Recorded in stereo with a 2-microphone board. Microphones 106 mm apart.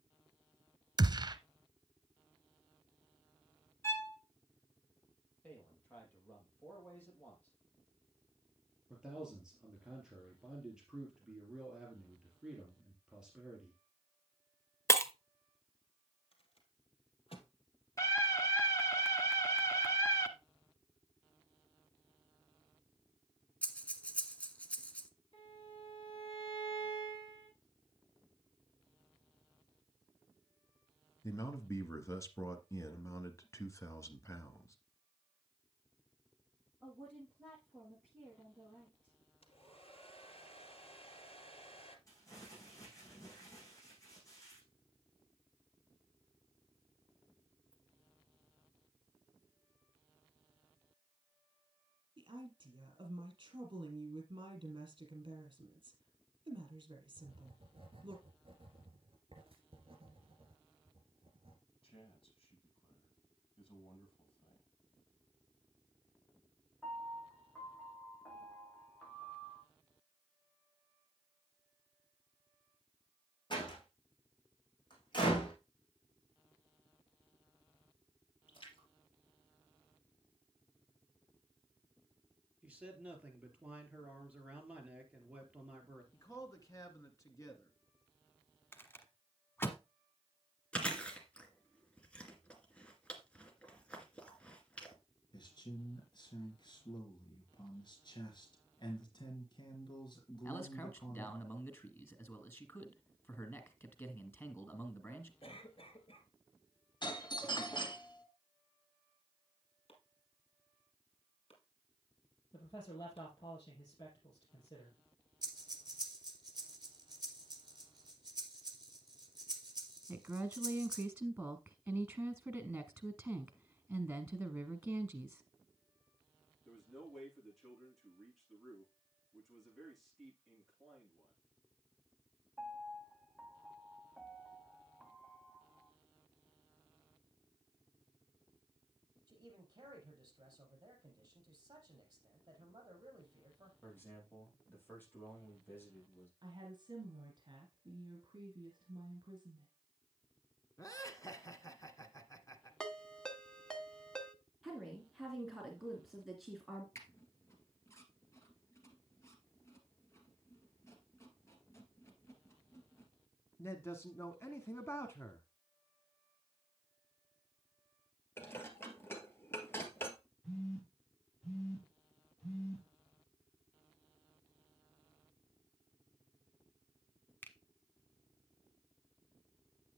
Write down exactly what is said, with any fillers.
Phelan tried to run four ways at once. For thousands, on the contrary, bondage proved to be a real avenue to freedom and prosperity. The amount of beaver thus brought in amounted to two thousand pounds. A wooden platform appeared on the right. The idea of my troubling you with my domestic embarrassments. The matter's very simple. Look. Chance, she declared, is a wonderful thing. She said nothing, but twined her arms around my neck and wept on my birth. He called the cabinet together. His chin sank slowly upon his chest, and the ten candles glowed. Alice crouched down her. among the trees as well as she could, for her neck kept getting entangled among the branches. The professor left off polishing his spectacles to consider. It gradually increased in bulk, and he transferred it next to a tank, and then to the river Ganges. There was no way for the children to reach the roof, which was a very steep, inclined one. She even carried her distress over their condition to such an extent that her mother really feared for her. For example, the first dwelling we visited was... I had a similar attack the year previous to my imprisonment. Henry, having caught a glimpse of the chief arm... Ned doesn't know anything about her.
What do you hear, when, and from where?
1.0 s a gunshot: 40° right (ahead or behind), 0.7 m
3.8 s a violin: 25° left (ahead or behind), 2.0 m
5.4 s a man speaking: 15° left (ahead or behind), 5.5 m
8.9 s a man speaking: 5° right (ahead or behind), 3.5 m
14.9 s breaking glass: 25° left (ahead or behind), 1.1 m
16.3 s a rattle: 60° left (ahead or behind), 2 m
18.0 s a scream: 30° left (ahead or behind), 1.4 m
23.6 s breathing: 15° left (ahead or behind), 1.4 m
25.3 s a violin: 55° left (ahead or behind), 6.5 m
31.2 s a man speaking: 30° left (ahead or behind), 1.9 m
36.8 s a woman speaking: 5° left (ahead or behind), 7.5 m
39.4 s a hair dryer: 65° left (ahead or behind), 2.5 m
42.1 s crumpling: 35° left (ahead or behind), 6 m
47.7 s a ringtone: 15° left (ahead or behind), 7 m
52.2 s a woman speaking: 50° right (ahead or behind), 3.5 m
57.2 s writing: 55° right (ahead or behind), 3 m
61.8 s a man speaking: 60° left (ahead or behind), 5.5 m
66.8 s a piano: 10° left (ahead or behind), 6.5 m
73.5 s a door slam: 45° left (ahead or behind), 5 m
78.5 s a splash: 50° left (ahead or behind), 4.5 m
82.6 s a man speaking: 15° right (ahead or behind), 3.5 m
86.1 s a man speaking: 30° left (ahead or behind), 2.5 m
88.7 s a rattle: 20° left (ahead or behind), 1.3 m
90.7 s chewing: 10° left (ahead or behind), 2.5 m
95.3 s a man speaking: 45° left (ahead or behind), 3 m
100.4 s a man speaking: 20° left (ahead or behind), 2 m
105.4 s a cough: 60° left (ahead or behind), 3 m
107.0 s a doorbell: 45° left (ahead or behind), 2 m
109.9 s chopping: 65° left (ahead or behind), 4.5 m
112.5 s a man speaking: 45° left (ahead or behind), 3.5 m
115.4 s breathing: 40° right (ahead or behind), 2 m
120.1 s a woman speaking: 15° right (ahead or behind), 1.1 m
126.7 s a man speaking: centre (ahead or behind), 8.5 m
132.6 s a piano: 5° left (ahead or behind), 0.8 m
139.3 s a man speaking: 40° right (ahead or behind), 4 m
143.8 s a man speaking: 20° left (ahead or behind), 6.5 m
146.4 s a woman speaking: 45° right (ahead or behind), 1.9 m
150.8 s laughter: 35° left (ahead or behind), 1.6 m
152.8 s a ringtone: 5° left (ahead or behind), 1.2 m
154.6 s a woman speaking: centre (ahead or behind), 2 m
156.9 s a squeak: 30° left (ahead or behind), 2 m
163.6 s a man speaking: 25° left (ahead or behind), 1.1 m
168.4 s dishes clattering: 20° left (ahead or behind), 2.0 m
170.4 s a phone buzzing: 5° left (ahead or behind), 4.5 m
177.4 s a finger snap: 20° left (ahead or behind), 1.3 m